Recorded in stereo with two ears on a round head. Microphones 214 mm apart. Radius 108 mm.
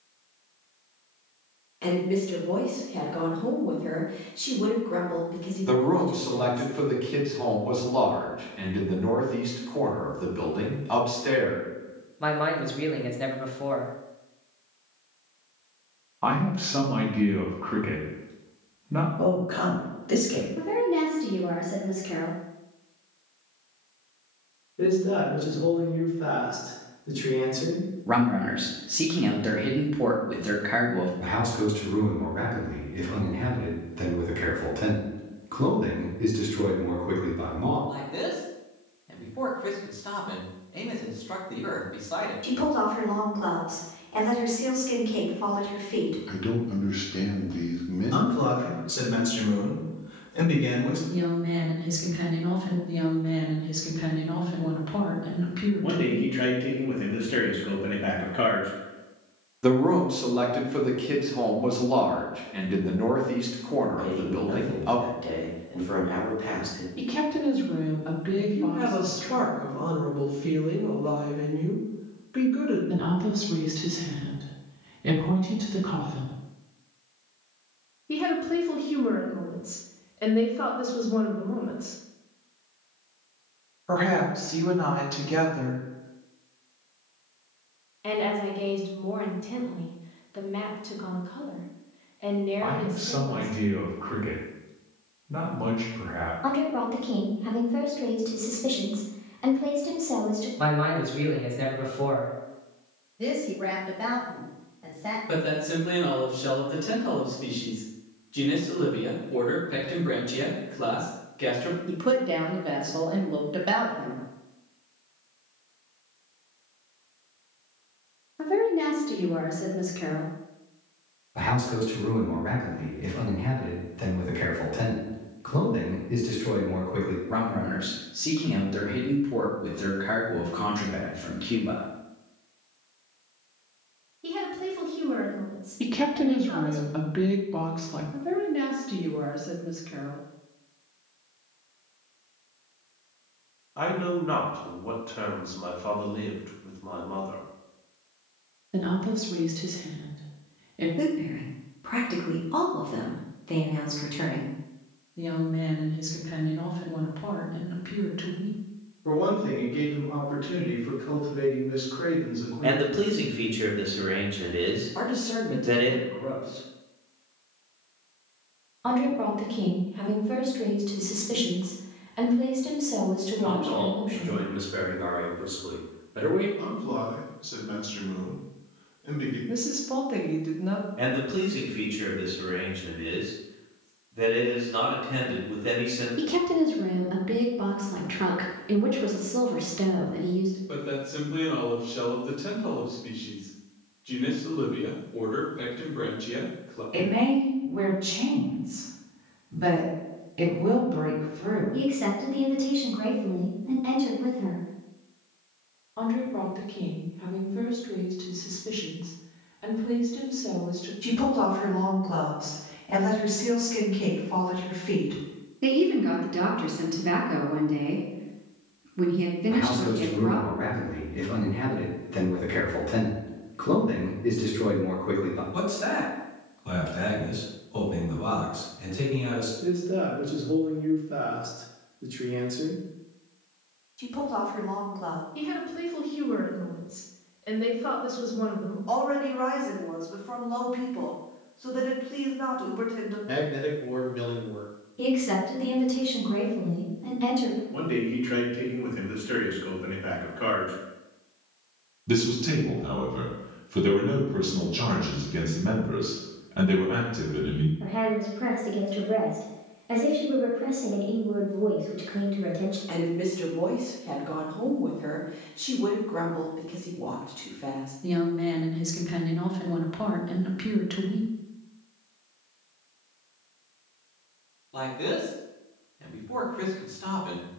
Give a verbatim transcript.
and Mister Boyce had gone home with her, she would have grumbled because he The didn't room let her selected dance. for the kids' home was large and in the northeast corner of the building, upstairs. My mind was reeling as never before. I have some idea of cricket. Not Oh, come. This game. How very nasty you are, said Miss Carroll. Is that which is holding you fast? The tree answered. Rum runners, seeking out their hidden port with their cargo of... The house goes to ruin more rapidly if uninhabited than with a careful tenant. Clothing is destroyed more quickly by moth. Like this? And before Chris could stop him, Amos had struck the earth beside him. She pulled off her long gloves and let her sealskin cape fall at her feet. I don't understand these men. Unplug, said Master Moon, and began whistling. The young man and his companion often, the young man and his companion often went apart and appeared One to day be... he tried taking with him the stereoscope and a pack of cards. The room selected for the kids' home was large and in the northeast corner of the building, up that day, and for an hour past had... He kept in his room a big you box have a spark of honorable feeling alive in you. Be good at... And Athos raised his hand and pointing to the coffin. He had a playful humor at moments, and they thought this was one of the moments. Perhaps you and I together. And as I gazed more intently, the map took on color and narrowed I have its some symbols. Idea of cricket. Not much, perhaps. Andre brought the king, having first raised his suspicions, and placed him so as to... My mind was reeling as never before. This he wrapped about him, and sat... But that's simply an olive shell of the tenth olive species. Genus Olivia, order Pectembranchia, class Gastro... He put down the vessel and looked about him. How very nasty you are, said Miss Carroll. The house goes to ruin more rapidly if uninhabited than with a careful tenant. Clothing is destroyed more quickly. Rum runners, seeking out their hidden port with their cargo of contraband from Cuba. He had a playful humor at moments. He kept in his room a big box like... How very nasty you are, said Miss Carroll. I know not on what terms my father lived with my mother. Then Athos raised his hand. And... Good, Baron. Practically all of them, they announced, returning. The young man and his companion often went apart and appeared to weep. For one thing, it gave him opportunity for cultivating Miss Craven's acquaintance. And the pleasing feature of this arrangement is... Our discernment that it... gross. Andre brought the king, having first raised his suspicions, and placed him so as to watch their motion. Rejoined Miss Berengario briskly. Better wait. Unfly, said Master Moon, and began... Missus Pontellier did not... And the pleasing feature of this arrangement is... that it is not attended with any sen... He kept in his room a big box-like trunk, in which was a silver stove that he used... But that's simply an olive shell of the tenth olive species. Genus Olivia, order Pectembranchia, class... It may wear chains, but it will break through. He accepted the invitation gratefully and entered with her. Andre brought the king, having first raised his suspicions, and placed him so as to... She pulled off her long gloves and let her sealskin cape fall at her feet. They even got the doctor some tobacco one day. When he had finished... The house goes to ruin more rapidly if uninhabited than with a careful tenant. Clothing is destroyed more quickly by... What's that? Laughed Agnes, opening the box and taking out a... Is that which is holding you fast? The tree answered. She pulled off her long glove. He had a playful humor at moments, and they thought this was one of them. Already risen was, but from low people, so that it pleased not Uberton to... Magnetic board milling work. He accepted the invitation gratefully and entered. One day he tried taking with him the stereoscope and a pack of cards. This was tabled, however, for there were no personal charges against the members, and they were active in an... Her hand was pressed against her breast, as if she were repressing an inward voice which claimed her attention. And if Mister Boyce had gone home with her, she would have grumbled because he walked too fast. The young man and his companion often went apart and appeared to weep. Like this? And before Chris could stop him,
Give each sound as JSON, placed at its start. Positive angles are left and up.
{"t": 1.8, "sound": "a woman speaking", "side_deg": 40, "distance_m": 1.5}
{"t": 5.7, "sound": "a man speaking", "side_deg": 5, "distance_m": 1.6}
{"t": 12.2, "sound": "a man speaking", "side_deg": 5, "distance_m": 0.6}
{"t": 16.2, "sound": "a man speaking", "side_deg": -10, "distance_m": 0.7}
{"t": 19.2, "sound": "a woman speaking", "side_deg": 70, "distance_m": 1.9}
{"t": 20.6, "sound": "a woman speaking", "side_deg": 20, "distance_m": 0.7}
{"t": 24.8, "sound": "a man speaking", "side_deg": 60, "distance_m": 2.0}
{"t": 28.1, "sound": "a man speaking", "side_deg": -5, "distance_m": 0.6}
{"t": 31.2, "sound": "a man speaking", "side_deg": -35, "distance_m": 1.3}
{"t": 37.9, "sound": "a man speaking", "side_deg": 15, "distance_m": 1.0}
{"t": 42.4, "sound": "a woman speaking", "side_deg": 65, "distance_m": 1.8}
{"t": 46.3, "sound": "a man speaking", "side_deg": 15, "distance_m": 0.6}
{"t": 48.1, "sound": "a man speaking", "side_deg": 55, "distance_m": 1.6}
{"t": 51.1, "sound": "a woman speaking", "side_deg": -45, "distance_m": 1.1}
{"t": 52.9, "sound": "a woman speaking", "side_deg": 20, "distance_m": 0.9}
{"t": 55.8, "sound": "a man speaking", "side_deg": 25, "distance_m": 0.7}
{"t": 59.6, "sound": "a man speaking", "side_deg": -5, "distance_m": 0.7}
{"t": 64.0, "sound": "a man speaking", "side_deg": 20, "distance_m": 1.8}
{"t": 67.0, "sound": "a woman speaking", "side_deg": 5, "distance_m": 1.4}
{"t": 68.4, "sound": "a woman speaking", "side_deg": 35, "distance_m": 1.7}
{"t": 72.9, "sound": "a woman speaking", "side_deg": -40, "distance_m": 1.6}
{"t": 78.1, "sound": "a woman speaking", "side_deg": 10, "distance_m": 0.8}
{"t": 83.9, "sound": "a woman speaking", "side_deg": 15, "distance_m": 1.2}
{"t": 88.0, "sound": "a woman speaking", "side_deg": 25, "distance_m": 0.9}
{"t": 92.6, "sound": "a man speaking", "side_deg": -15, "distance_m": 1.1}
{"t": 96.4, "sound": "a woman speaking", "side_deg": 10, "distance_m": 1.1}
{"t": 100.6, "sound": "a man speaking", "side_deg": -10, "distance_m": 1.7}
{"t": 103.2, "sound": "a woman speaking", "side_deg": -5, "distance_m": 1.3}
{"t": 105.3, "sound": "a man speaking", "side_deg": 60, "distance_m": 1.4}
{"t": 111.9, "sound": "a woman speaking", "side_deg": -20, "distance_m": 0.6}
{"t": 118.4, "sound": "a woman speaking", "side_deg": 10, "distance_m": 0.8}
{"t": 121.3, "sound": "a man speaking", "side_deg": 35, "distance_m": 1.7}
{"t": 127.3, "sound": "a man speaking", "side_deg": 15, "distance_m": 0.8}
{"t": 134.2, "sound": "a woman speaking", "side_deg": -25, "distance_m": 1.2}
{"t": 135.8, "sound": "a woman speaking", "side_deg": 0, "distance_m": 0.6}
{"t": 138.1, "sound": "a woman speaking", "side_deg": 0, "distance_m": 0.7}
{"t": 143.8, "sound": "a man speaking", "side_deg": 10, "distance_m": 0.8}
{"t": 148.7, "sound": "a woman speaking", "side_deg": -40, "distance_m": 0.8}
{"t": 151.0, "sound": "a woman speaking", "side_deg": 20, "distance_m": 0.7}
{"t": 155.2, "sound": "a woman speaking", "side_deg": 10, "distance_m": 1.0}
{"t": 159.1, "sound": "a man speaking", "side_deg": 50, "distance_m": 1.4}
{"t": 162.6, "sound": "a man speaking", "side_deg": -25, "distance_m": 0.7}
{"t": 164.9, "sound": "a man speaking", "side_deg": 15, "distance_m": 1.1}
{"t": 168.8, "sound": "a woman speaking", "side_deg": -5, "distance_m": 1.3}
{"t": 173.4, "sound": "a man speaking", "side_deg": -25, "distance_m": 1.1}
{"t": 176.6, "sound": "a man speaking", "side_deg": 25, "distance_m": 1.1}
{"t": 179.5, "sound": "a woman speaking", "side_deg": -5, "distance_m": 0.8}
{"t": 181.0, "sound": "a man speaking", "side_deg": -30, "distance_m": 1.2}
{"t": 186.2, "sound": "a woman speaking", "side_deg": -35, "distance_m": 0.7}
{"t": 190.7, "sound": "a man speaking", "side_deg": 40, "distance_m": 2.0}
{"t": 196.9, "sound": "a woman speaking", "side_deg": -45, "distance_m": 1.4}
{"t": 201.7, "sound": "a woman speaking", "side_deg": -10, "distance_m": 1.4}
{"t": 206.0, "sound": "a woman speaking", "side_deg": 15, "distance_m": 1.2}
{"t": 211.0, "sound": "a woman speaking", "side_deg": 25, "distance_m": 2.0}
{"t": 215.6, "sound": "a woman speaking", "side_deg": -35, "distance_m": 0.7}
{"t": 219.5, "sound": "a man speaking", "side_deg": 45, "distance_m": 1.4}
{"t": 225.5, "sound": "a man speaking", "side_deg": 35, "distance_m": 2.0}
{"t": 229.6, "sound": "a man speaking", "side_deg": -40, "distance_m": 0.8}
{"t": 234.0, "sound": "a woman speaking", "side_deg": 15, "distance_m": 1.2}
{"t": 235.3, "sound": "a woman speaking", "side_deg": 40, "distance_m": 2.0}
{"t": 238.9, "sound": "a woman speaking", "side_deg": 5, "distance_m": 1.4}
{"t": 243.3, "sound": "a man speaking", "side_deg": 30, "distance_m": 1.1}
{"t": 245.0, "sound": "a woman speaking", "side_deg": 25, "distance_m": 2.0}
{"t": 247.7, "sound": "a man speaking", "side_deg": 65, "distance_m": 1.9}
{"t": 252.1, "sound": "a man speaking", "side_deg": -30, "distance_m": 0.9}
{"t": 257.8, "sound": "a woman speaking", "side_deg": -25, "distance_m": 1.0}
{"t": 262.9, "sound": "a woman speaking", "side_deg": 10, "distance_m": 1.2}
{"t": 268.0, "sound": "a woman speaking", "side_deg": 0, "distance_m": 0.8}
{"t": 274.7, "sound": "a man speaking", "side_deg": 45, "distance_m": 1.7}